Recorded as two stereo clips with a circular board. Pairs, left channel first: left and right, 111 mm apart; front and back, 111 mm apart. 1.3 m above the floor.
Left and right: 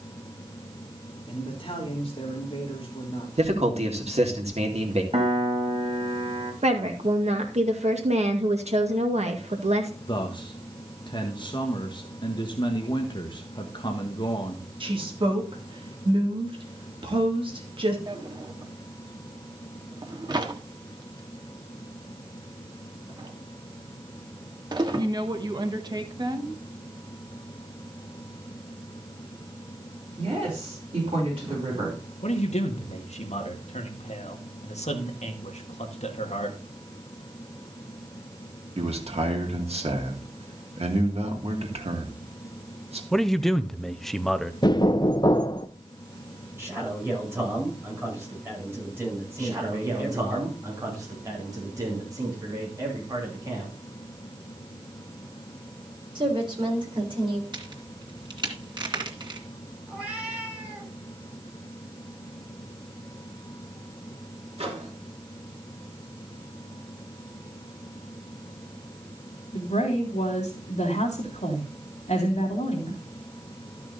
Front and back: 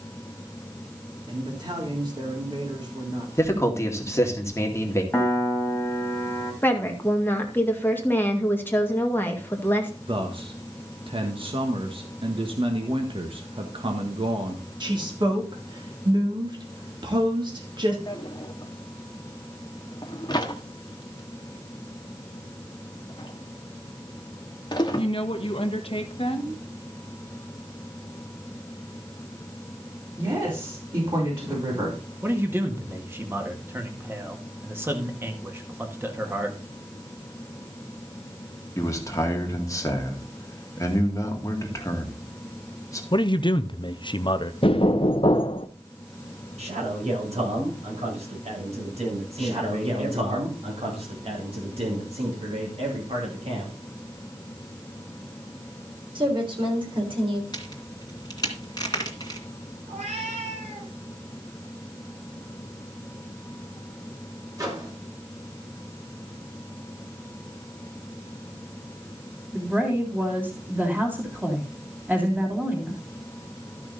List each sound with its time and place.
1.3 s a man speaking: 135° left, 2.5 m
3.4 s a man speaking: 65° right, 2 m
5.1 s a piano: 70° right, 2 m
6.6 s a woman speaking: 70° right, 2.0 m
10.0 s a man speaking: 140° left, 1.4 m
14.8 s a woman speaking: 130° right, 2.5 m
18.1 s a drawer: 45° right, 1.1 m
25.0 s a woman speaking: 35° right, 1.4 m
30.2 s a woman speaking: 135° right, 4.5 m
32.2 s a man speaking: 110° left, 1.7 m
38.8 s a man speaking: 60° right, 2 m
43.1 s a man speaking: 5° left, 0.6 m
44.6 s knocking: 40° left, 0.7 m
46.6 s a man speaking: 160° right, 6 m
49.4 s a man speaking: 150° right, 3 m
56.1 s a woman speaking: 135° right, 3.5 m
57.5 s a crack: 45° right, 2 m
59.9 s a cat meowing: 165° right, 3.5 m
64.6 s a microwave: 120° right, 3 m
69.5 s a woman speaking: 105° left, 3 m